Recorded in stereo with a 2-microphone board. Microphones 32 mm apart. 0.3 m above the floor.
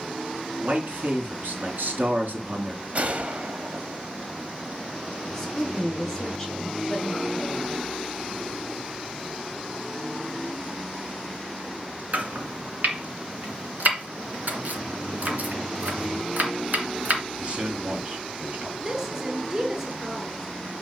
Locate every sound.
0.6 s a man speaking: 70° right (ahead or behind), 3 m
3.0 s a gunshot: 50° right (ahead or behind), 0.9 m
5.3 s a woman speaking: 15° left (ahead or behind), 4.5 m
12.1 s chopping: 65° right (ahead or behind), 2 m
17.4 s a man speaking: 40° right (ahead or behind), 2 m
18.8 s a woman speaking: 20° right (ahead or behind), 3 m